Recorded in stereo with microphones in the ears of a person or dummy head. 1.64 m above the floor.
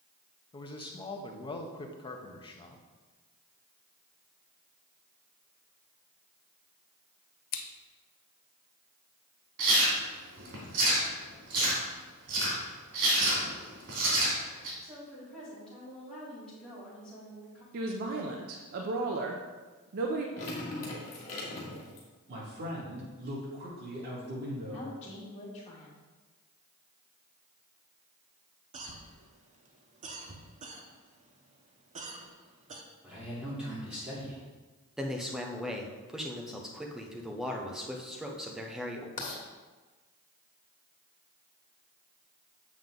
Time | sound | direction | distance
0.5 | a man speaking | 25° left (ahead or behind) | 0.8 m
7.5 | scissors | 50° left (ahead or behind) | 0.8 m
9.6 | chewing | 75° right (ahead or behind) | 3 m
14.8 | a woman speaking | centre (ahead or behind) | 3.5 m
17.7 | a woman speaking | 55° right (ahead or behind) | 0.7 m
20.4 | dripping | 40° left (ahead or behind) | 2 m
22.3 | a man speaking | 65° right (ahead or behind) | 3.5 m
24.7 | a woman speaking | 35° left (ahead or behind) | 2.5 m
28.7 | a cough | 40° right (ahead or behind) | 0.9 m
33.0 | a man speaking | 10° right (ahead or behind) | 3.5 m
35.0 | a man speaking | 5° right (ahead or behind) | 1.0 m
39.2 | writing | 35° left (ahead or behind) | 1.5 m